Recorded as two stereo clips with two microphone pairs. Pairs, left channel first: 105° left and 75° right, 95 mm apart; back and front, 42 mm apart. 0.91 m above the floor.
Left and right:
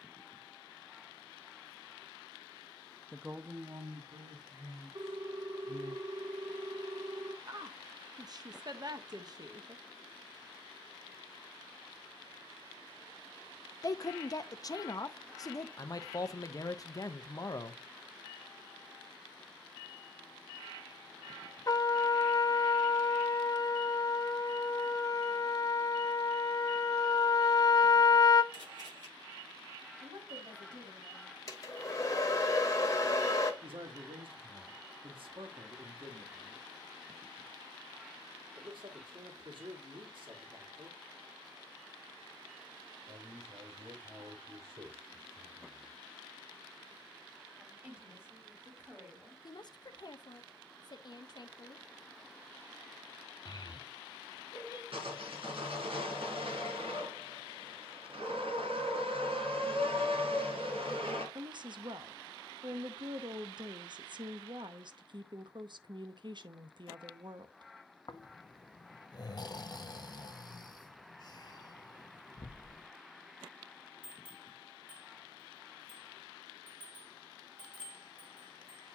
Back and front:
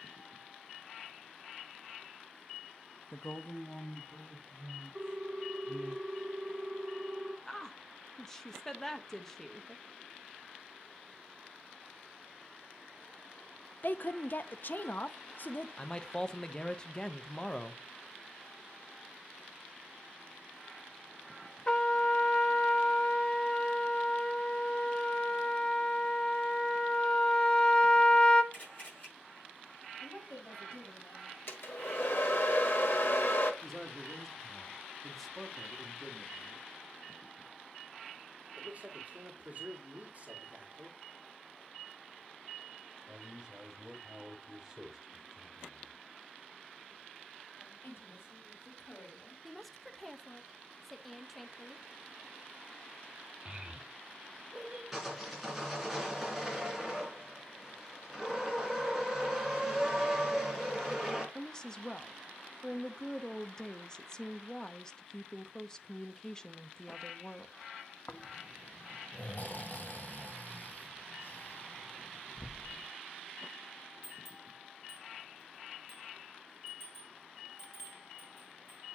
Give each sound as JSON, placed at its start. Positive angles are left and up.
{"t": 3.1, "sound": "a woman speaking", "azimuth_deg": -175, "distance_m": 0.7}
{"t": 5.0, "sound": "a ringtone", "azimuth_deg": -65, "distance_m": 0.9}
{"t": 7.5, "sound": "a woman speaking", "azimuth_deg": -105, "distance_m": 0.8}
{"t": 13.8, "sound": "a woman speaking", "azimuth_deg": 150, "distance_m": 0.6}
{"t": 15.8, "sound": "a man speaking", "azimuth_deg": 125, "distance_m": 0.6}
{"t": 21.7, "sound": "a trumpet", "azimuth_deg": 130, "distance_m": 0.7}
{"t": 28.5, "sound": "a camera shutter", "azimuth_deg": -120, "distance_m": 6.0}
{"t": 30.0, "sound": "a woman speaking", "azimuth_deg": -120, "distance_m": 4.5}
{"t": 31.5, "sound": "a hair dryer", "azimuth_deg": 155, "distance_m": 1.5}
{"t": 33.6, "sound": "a man speaking", "azimuth_deg": -95, "distance_m": 1.5}
{"t": 38.6, "sound": "a man speaking", "azimuth_deg": -50, "distance_m": 2.0}
{"t": 43.1, "sound": "a man speaking", "azimuth_deg": -85, "distance_m": 4.0}
{"t": 47.6, "sound": "a woman speaking", "azimuth_deg": -155, "distance_m": 3.0}
{"t": 49.4, "sound": "a woman speaking", "azimuth_deg": 95, "distance_m": 0.7}
{"t": 53.5, "sound": "a child speaking", "azimuth_deg": 65, "distance_m": 1.1}
{"t": 54.9, "sound": "sawing", "azimuth_deg": -90, "distance_m": 3.5}
{"t": 61.4, "sound": "a woman speaking", "azimuth_deg": -110, "distance_m": 0.7}
{"t": 68.1, "sound": "snoring", "azimuth_deg": 145, "distance_m": 0.7}
{"t": 74.0, "sound": "a bell", "azimuth_deg": -95, "distance_m": 4.5}